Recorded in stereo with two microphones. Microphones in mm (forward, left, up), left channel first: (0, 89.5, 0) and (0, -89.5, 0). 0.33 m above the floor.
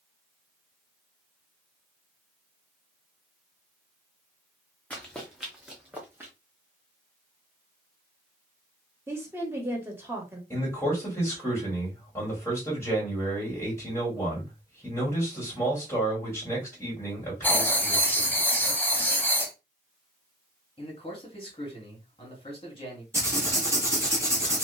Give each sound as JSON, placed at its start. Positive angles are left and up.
{"t": 4.9, "sound": "running footsteps", "side_deg": 5, "distance_m": 1.3}
{"t": 9.1, "sound": "a woman speaking", "side_deg": -15, "distance_m": 1.2}
{"t": 10.5, "sound": "a man speaking", "side_deg": 15, "distance_m": 2.0}
{"t": 17.4, "sound": "writing", "side_deg": 10, "distance_m": 0.8}
{"t": 20.8, "sound": "a man speaking", "side_deg": 30, "distance_m": 2.0}
{"t": 23.1, "sound": "writing", "side_deg": -15, "distance_m": 2.0}